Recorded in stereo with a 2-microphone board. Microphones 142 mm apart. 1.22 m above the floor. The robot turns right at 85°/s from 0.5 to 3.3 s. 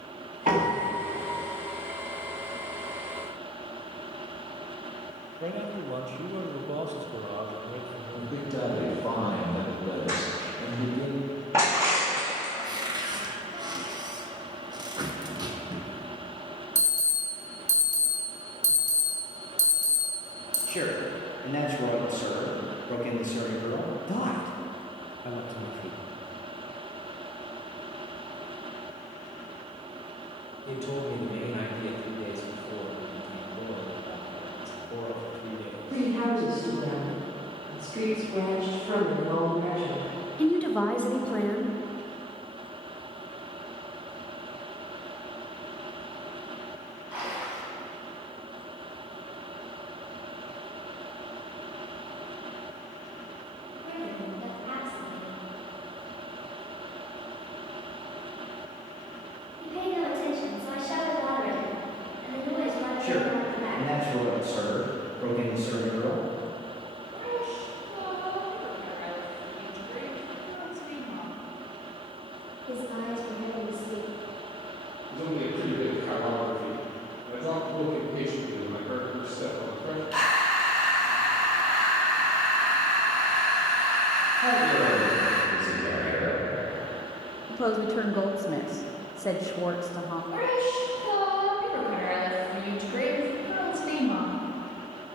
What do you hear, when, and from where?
0.5 s a piano: 80° right, 1.3 m; by 1.0 s 35° right, 1.3 m
5.4 s a man speaking: 55° right (ahead or behind), 0.6 m
8.1 s a man speaking: 25° left (ahead or behind), 1.5 m
10.1 s crushing: 20° right (ahead or behind), 1.8 m
12.6 s a cupboard door: 30° right (ahead or behind), 0.5 m
16.8 s an alarm: 50° left (ahead or behind), 1.4 m
20.7 s a man speaking: 65° left (ahead or behind), 1.0 m
24.1 s a man speaking: 65° left (ahead or behind), 0.7 m
30.6 s a man speaking: 50° left (ahead or behind), 1.4 m
35.9 s a woman speaking: 20° right (ahead or behind), 1.8 m
40.4 s a woman speaking: 10° left (ahead or behind), 0.6 m
47.1 s a splash: 10° right (ahead or behind), 2 m
53.8 s a woman speaking: 40° right (ahead or behind), 2 m
59.6 s a woman speaking: 5° right (ahead or behind), 2.5 m
63.0 s a man speaking: 20° right (ahead or behind), 1.3 m
67.1 s a woman speaking: 55° right (ahead or behind), 1.0 m
72.7 s a woman speaking: 85° right, 2 m
75.1 s a man speaking: 65° right (ahead or behind), 1.3 m
80.1 s breathing: 5° left (ahead or behind), 2.5 m
84.4 s a man speaking: 60° right (ahead or behind), 1.3 m
87.5 s a woman speaking: 25° left (ahead or behind), 0.6 m
90.3 s a woman speaking: 75° left (ahead or behind), 1.2 m